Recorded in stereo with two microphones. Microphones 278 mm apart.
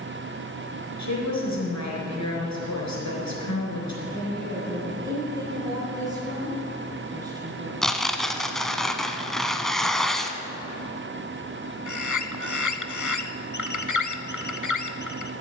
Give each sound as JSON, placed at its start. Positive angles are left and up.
{"t": 1.0, "sound": "a woman speaking", "side_deg": 70, "distance_m": 3.5}
{"t": 4.1, "sound": "a woman speaking", "side_deg": -15, "distance_m": 4.5}
{"t": 7.8, "sound": "tearing paper", "side_deg": 0, "distance_m": 0.8}
{"t": 11.9, "sound": "a bird", "side_deg": 90, "distance_m": 0.6}